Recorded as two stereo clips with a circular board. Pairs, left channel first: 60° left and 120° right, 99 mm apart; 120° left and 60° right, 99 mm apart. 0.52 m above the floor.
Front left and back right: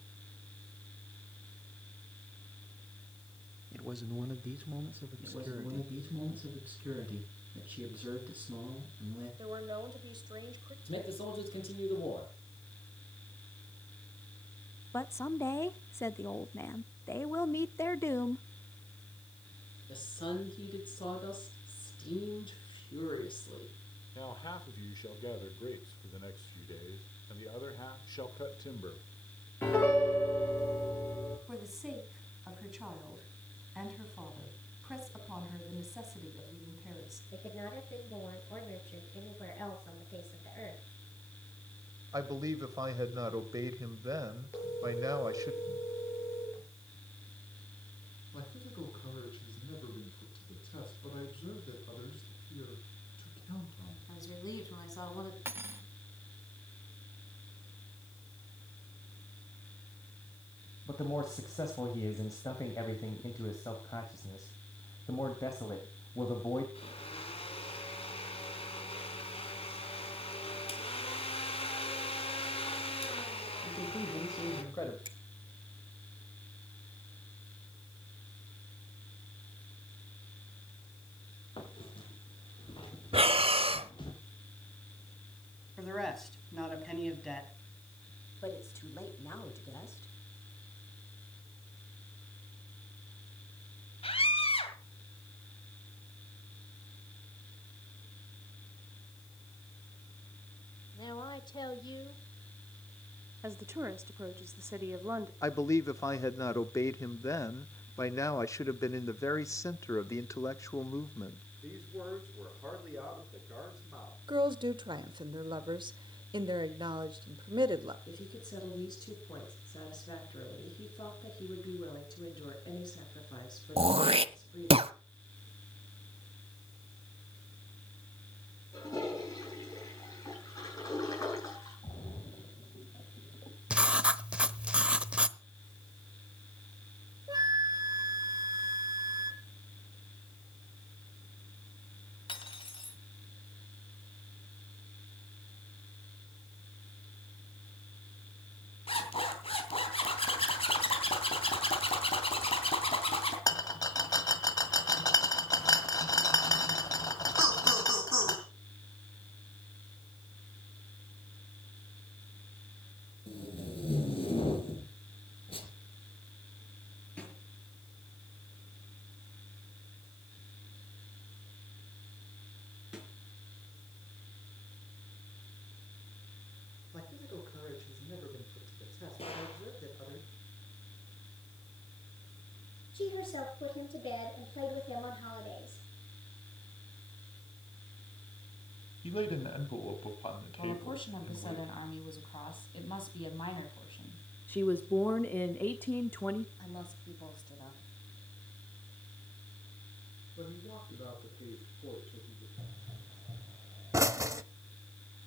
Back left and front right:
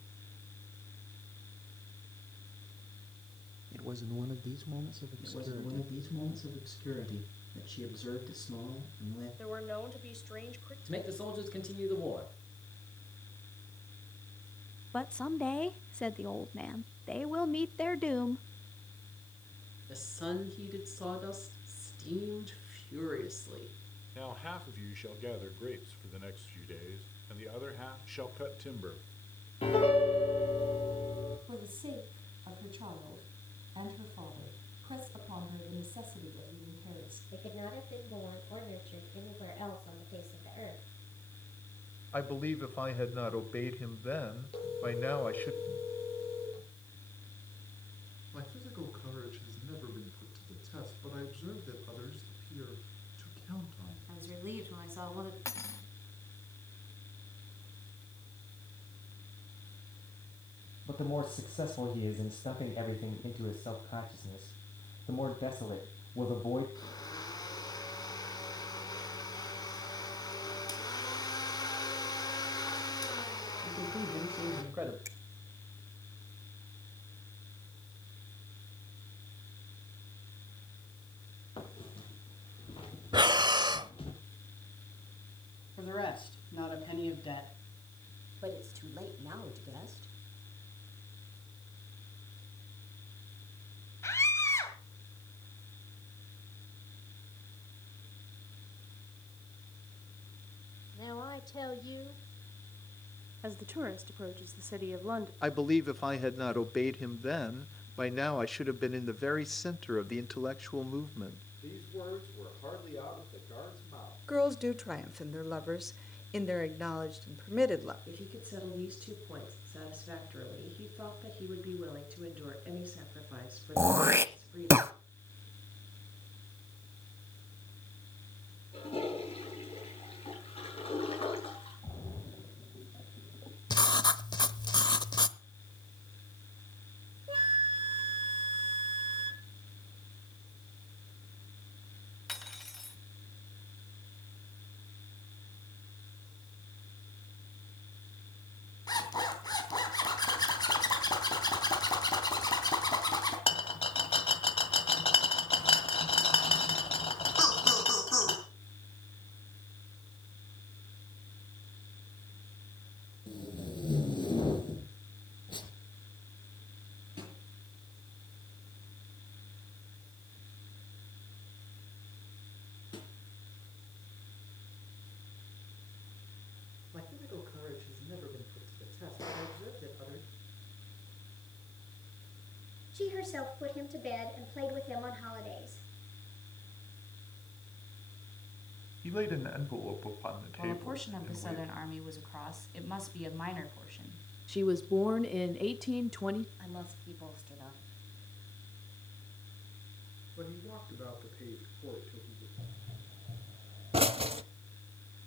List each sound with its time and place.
3.7 s a man speaking: 20° right, 1.0 m; by 6.2 s 65° right, 2.0 m
5.2 s a man speaking: 170° left, 5.5 m
9.4 s a woman speaking: 155° right, 3 m
10.8 s a man speaking: 40° left, 6 m
14.9 s a woman speaking: 55° left, 0.7 m
19.9 s a woman speaking: 25° left, 6 m
24.1 s a man speaking: 30° left, 2.0 m
29.6 s a piano: 130° left, 8.5 m
31.5 s a woman speaking: 30° right, 5 m
37.3 s a woman speaking: 125° left, 9 m
42.1 s a man speaking: 170° right, 2 m
44.5 s a phone ringing: 125° left, 6.5 m
48.3 s a man speaking: 30° left, 7.5 m
54.1 s a woman speaking: 10° left, 4.5 m
55.5 s cutlery clinking: 175° left, 0.9 m
60.9 s a man speaking: 110° left, 2.5 m
66.8 s a blender: 75° left, 3 m
73.6 s a man speaking: 10° left, 2.5 m
75.0 s a finger snap: 110° right, 1.8 m
81.6 s footsteps: 90° left, 6 m; by 84.1 s 100° left, 5 m
83.1 s breathing: 100° right, 0.8 m
85.8 s a man speaking: 145° left, 4.5 m
88.4 s a woman speaking: straight ahead, 3.5 m
94.0 s a scream: 60° left, 3 m
100.9 s a woman speaking: 90° left, 1.7 m
103.4 s a woman speaking: 95° right, 1.2 m
105.4 s a man speaking: 35° left, 0.7 m
111.6 s a man speaking: 155° left, 8.5 m
114.3 s a woman speaking: 145° right, 1.5 m
118.1 s a woman speaking: 15° left, 7.5 m
123.8 s throat clearing: 120° right, 0.7 m
128.7 s a toilet flushing: 115° left, 6.5 m
131.8 s a splash: 80° left, 2.5 m
133.7 s writing: 160° left, 0.8 m
137.3 s a flute: 70° right, 0.9 m
142.3 s cutlery clinking: 35° left, 1.7 m
148.9 s a zipper: 75° left, 3.5 m
153.5 s a rattle: 110° left, 1.9 m
157.4 s laughter: 175° left, 5.5 m
163.3 s tape being pulled: 85° left, 3 m
167.2 s a snare drum: 20° right, 5.5 m
172.9 s a snare drum: 160° left, 4 m
176.9 s a man speaking: 5° left, 8.5 m
179.2 s a gunshot: 70° left, 3.5 m
182.9 s a woman speaking: 30° left, 9.5 m
189.0 s a man speaking: 55° left, 2.5 m
190.6 s a woman speaking: 35° left, 4 m
194.5 s a woman speaking: 30° left, 1.1 m
196.6 s a woman speaking: 20° left, 3.5 m
200.4 s a man speaking: 55° left, 7.5 m
202.6 s a pop: 65° right, 0.7 m